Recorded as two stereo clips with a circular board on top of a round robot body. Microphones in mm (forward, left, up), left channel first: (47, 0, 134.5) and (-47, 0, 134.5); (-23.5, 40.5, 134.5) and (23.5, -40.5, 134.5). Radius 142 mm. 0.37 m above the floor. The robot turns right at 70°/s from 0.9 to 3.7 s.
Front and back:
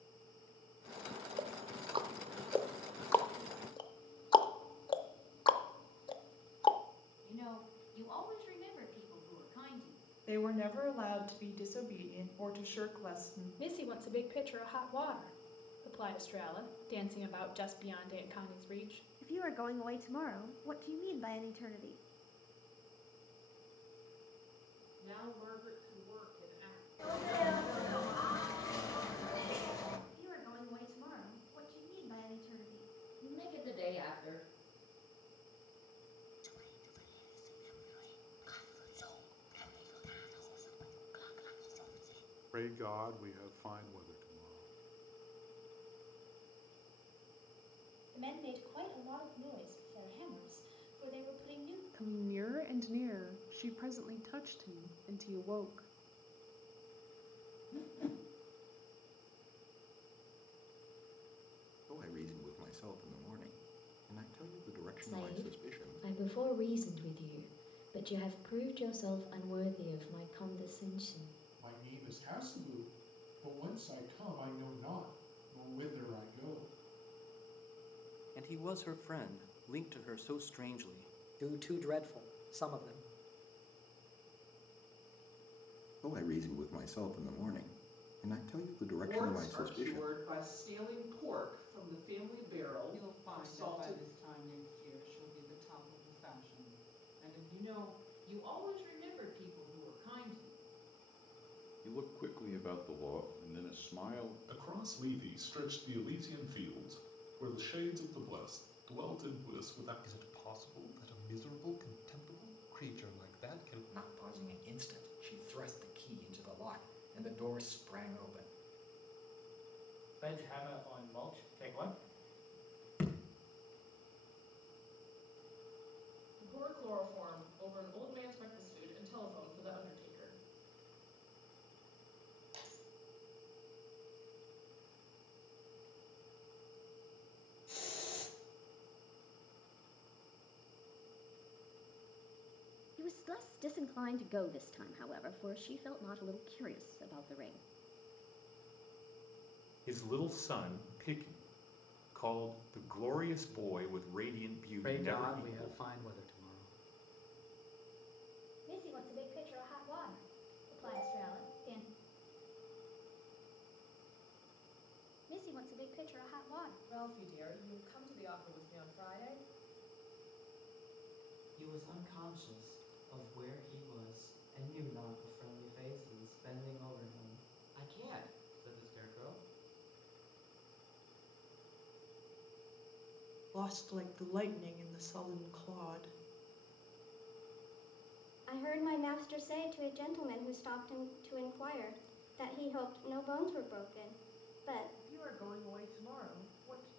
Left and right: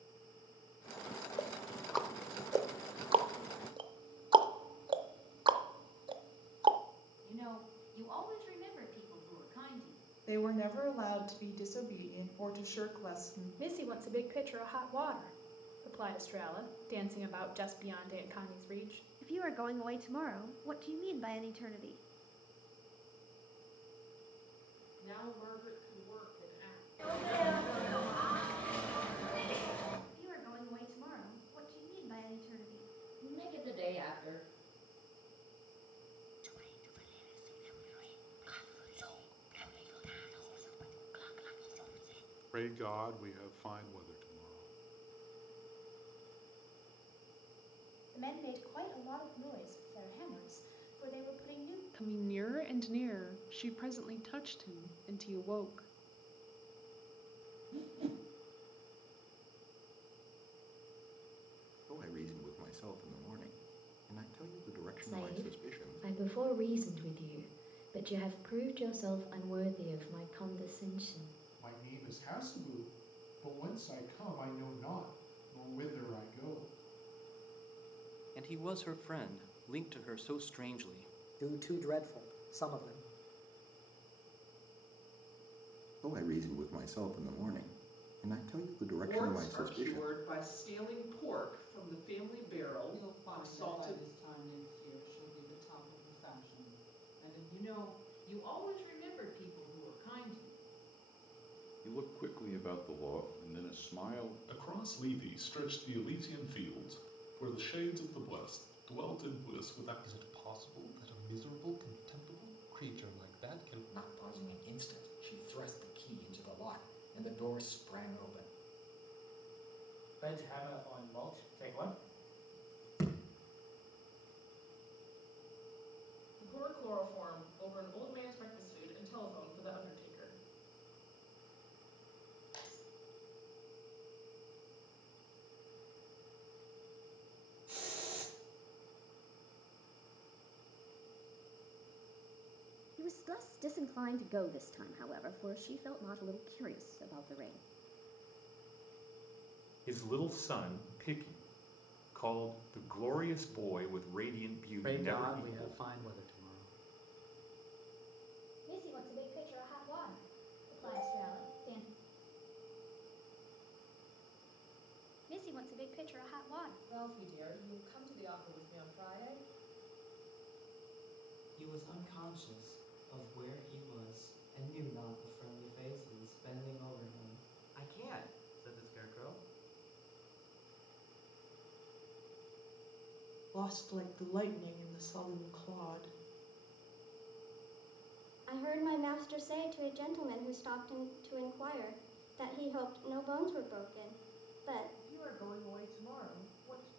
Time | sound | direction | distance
1.4 | ticking | 165° left | 0.8 m
7.2 | a woman speaking | straight ahead | 4 m
10.3 | a woman speaking | 65° left | 2.5 m
13.6 | a woman speaking | straight ahead | 1.8 m
19.2 | a woman speaking | 5° left | 0.8 m
25.0 | a woman speaking | 160° left | 4 m
27.0 | a sneeze | 45° left | 2.5 m
30.1 | a woman speaking | 45° left | 3.5 m
33.2 | a woman speaking | 30° right | 4 m
36.4 | whispering | 10° left | 1.0 m
42.5 | a man speaking | 140° right | 0.9 m
48.1 | a woman speaking | 170° left | 2 m
51.9 | a woman speaking | 165° right | 0.9 m
57.7 | a whoosh | 70° right | 0.5 m
61.9 | a man speaking | 120° right | 1.1 m
65.0 | a woman speaking | 15° left | 1.9 m
71.6 | a man speaking | 155° left | 3.5 m
78.3 | a man speaking | 50° left | 0.9 m
81.4 | a man speaking | 85° left | 1.3 m
86.0 | a man speaking | 25° right | 1.1 m
89.0 | a woman speaking | 120° left | 5 m
92.9 | a woman speaking | 80° left | 3 m
97.5 | a woman speaking | 145° left | 5.5 m
101.8 | a man speaking | 60° left | 1.3 m
104.5 | a man speaking | 135° left | 2.5 m
110.0 | a man speaking | 35° right | 1.9 m
113.9 | a man speaking | 105° left | 2.5 m
120.2 | hammering | 70° left | 3 m
126.4 | a woman speaking | 150° left | 5 m
132.5 | a dropped coin | 165° left | 2.5 m
137.7 | a hiss | 15° left | 4 m
143.0 | a woman speaking | 65° right | 0.8 m
149.9 | a man speaking | 55° left | 1.6 m
154.8 | a man speaking | 35° right | 1.7 m
158.7 | a woman speaking | 80° left | 2 m
160.8 | a ringtone | 145° left | 2.5 m
165.3 | a woman speaking | 35° left | 1.5 m
166.9 | a woman speaking | 30° right | 2.5 m
171.6 | a man speaking | 110° left | 4.5 m
177.8 | a man speaking | straight behind | 2 m
183.5 | a woman speaking | 90° left | 2 m
188.5 | a woman speaking | 25° right | 2.0 m
195.0 | a woman speaking | 75° left | 2 m